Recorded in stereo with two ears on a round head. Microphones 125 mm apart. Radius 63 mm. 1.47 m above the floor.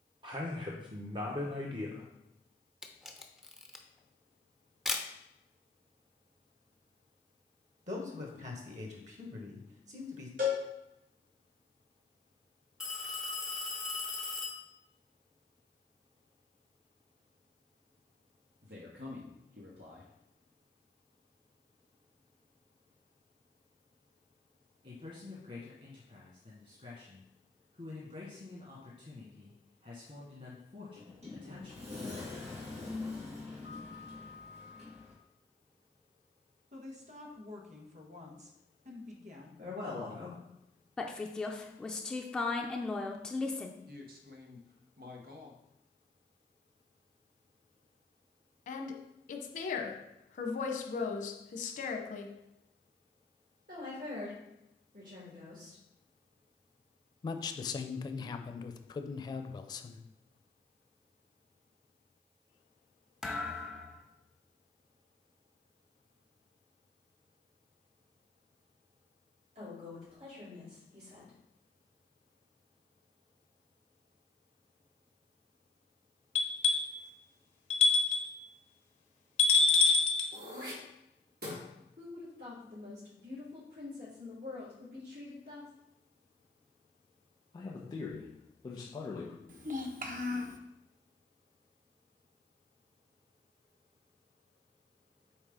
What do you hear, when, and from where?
0.2 s a man speaking: 35° right (ahead or behind), 0.7 m
2.8 s a camera shutter: 5° right (ahead or behind), 0.6 m
7.9 s a man speaking: 55° right (ahead or behind), 1.3 m
10.4 s a cowbell: 60° right (ahead or behind), 2.5 m
12.8 s a phone ringing: 5° right (ahead or behind), 1.4 m
18.6 s a man speaking: 80° right, 1.0 m
24.8 s a man speaking: 50° right (ahead or behind), 1.5 m
30.9 s a sliding door: 45° right (ahead or behind), 1.7 m
36.7 s a woman speaking: 50° right (ahead or behind), 1.3 m
39.6 s a man speaking: 75° right (ahead or behind), 3 m
41.0 s a woman speaking: 5° left (ahead or behind), 0.5 m
43.9 s a man speaking: 65° right (ahead or behind), 1.2 m
48.7 s a woman speaking: 60° left (ahead or behind), 1.0 m
53.7 s a woman speaking: 70° right (ahead or behind), 1.8 m
57.2 s a man speaking: 30° left (ahead or behind), 0.7 m
63.2 s a thud: 5° right (ahead or behind), 1.0 m
69.5 s a woman speaking: 45° right (ahead or behind), 3.5 m
76.3 s a bell: 50° left (ahead or behind), 1.2 m
80.3 s throat clearing: 80° right, 2 m
82.0 s a woman speaking: 70° right (ahead or behind), 3 m
87.5 s a man speaking: 25° left (ahead or behind), 0.9 m
89.5 s a child speaking: 65° right (ahead or behind), 1.1 m